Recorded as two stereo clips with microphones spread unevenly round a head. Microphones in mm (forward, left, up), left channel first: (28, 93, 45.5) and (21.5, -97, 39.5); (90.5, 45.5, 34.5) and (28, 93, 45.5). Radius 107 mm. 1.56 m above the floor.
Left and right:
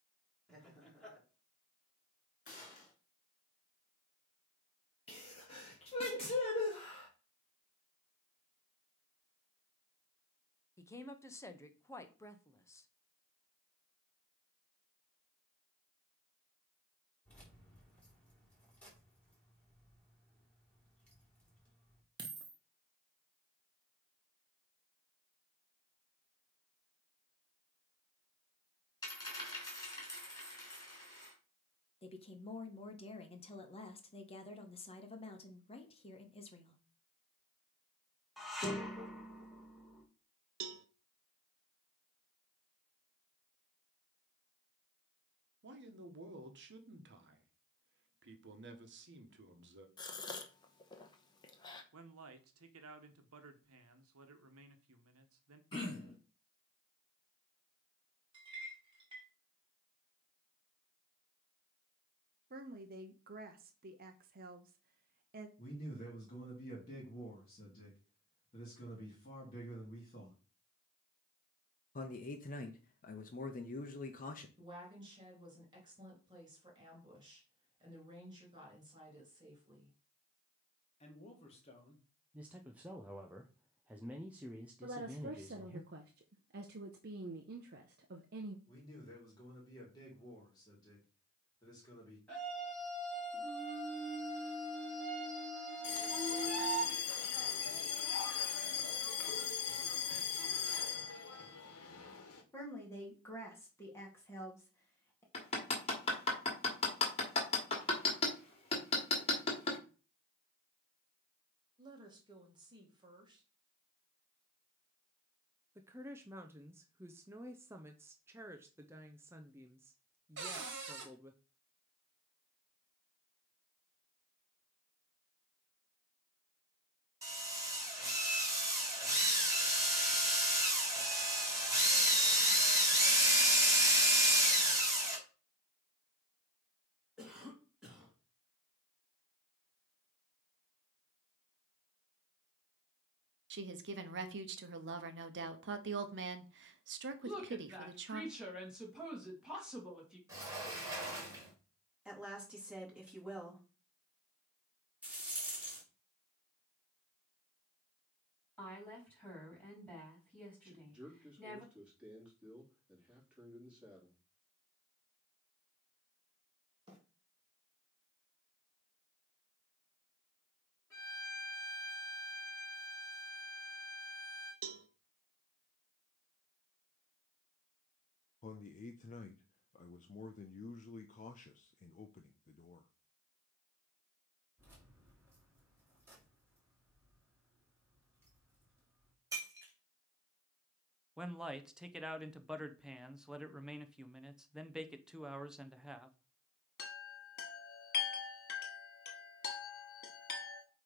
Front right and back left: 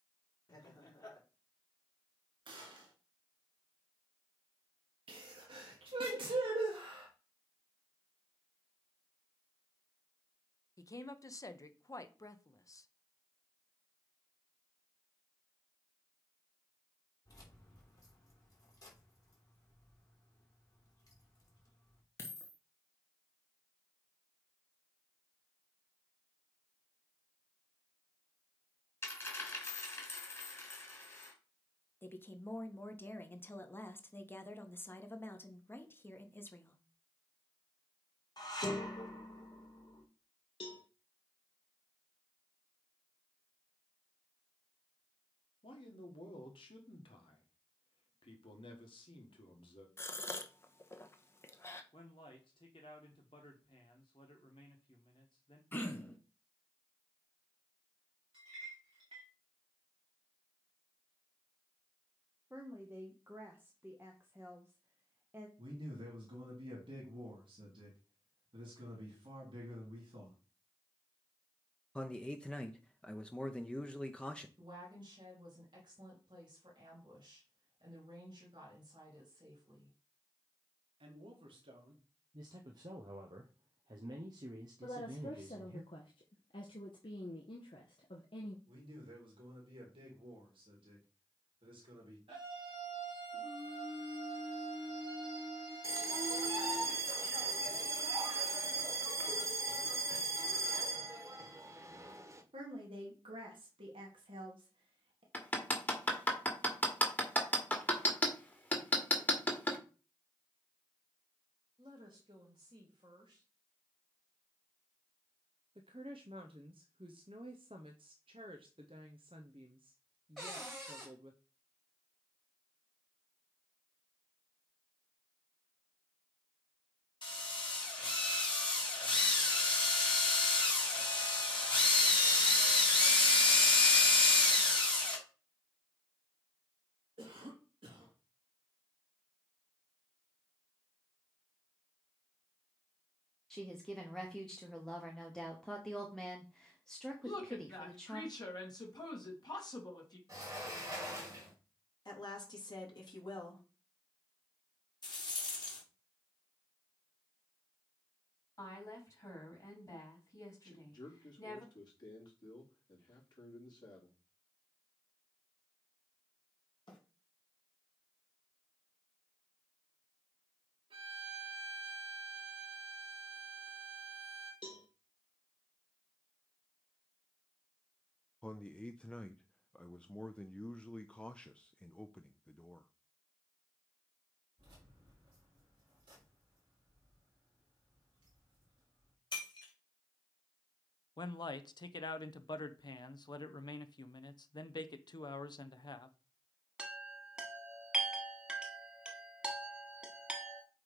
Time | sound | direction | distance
0.5 | laughter | straight ahead | 3 m
2.5 | a gunshot | 145° left | 2.5 m
5.1 | a sneeze | 150° left | 1.3 m
10.8 | a woman speaking | 10° left | 0.9 m
17.2 | keys jangling | 5° left | 3 m
22.2 | a dropped coin | 60° right | 0.9 m
29.0 | a dropped coin | 20° left | 3 m
32.0 | a woman speaking | 30° left | 1.2 m
38.4 | dishes clattering | straight ahead | 1.6 m
40.6 | a cowbell | 80° right | 0.6 m
45.6 | a man speaking | 60° right | 1.2 m
50.0 | a gasp | 25° left | 0.9 m
51.9 | a man speaking | 90° right | 1.1 m
55.7 | throat clearing | 25° left | 2.5 m
58.3 | a clink | 160° right | 1.9 m
62.5 | a woman speaking | 140° right | 0.7 m
65.6 | a man speaking | 145° left | 2.5 m
72.0 | a man speaking | 40° left | 0.8 m
74.6 | a woman speaking | 160° right | 3.5 m
81.0 | a man speaking | 150° left | 1.6 m
82.3 | a man speaking | 175° right | 0.6 m
84.8 | a woman speaking | 65° right | 0.7 m
88.7 | a man speaking | 160° left | 3 m
92.3 | a scream | 170° left | 2.5 m
95.8 | a bell | 95° left | 1.2 m
102.5 | a woman speaking | 165° left | 1.9 m
105.3 | hammering | 35° left | 1.7 m
111.8 | a woman speaking | 160° right | 1.6 m
115.8 | a woman speaking | 170° right | 0.5 m
120.4 | a cupboard door | 130° right | 1.6 m
127.2 | a drill | 20° right | 4.5 m
137.2 | a cough | straight behind | 2.5 m
143.5 | a woman speaking | 120° right | 0.9 m
147.2 | a woman speaking | 5° right | 2.5 m
150.3 | a sliding door | 165° right | 1.8 m
152.1 | a woman speaking | 5° right | 2.5 m
155.0 | a rattle | 10° right | 4 m
158.6 | a woman speaking | 5° left | 4 m
160.6 | a man speaking | 10° right | 3.5 m
166.9 | a bird | 30° right | 3.5 m
170.9 | a violin | 165° left | 3 m
174.6 | a cowbell | 95° right | 0.6 m
178.4 | a man speaking | 40° left | 0.6 m
184.6 | keys jangling | 170° right | 2 m
189.3 | breaking glass | 20° right | 2.5 m
191.2 | a man speaking | 5° right | 0.8 m
196.8 | a chime | 80° left | 1.2 m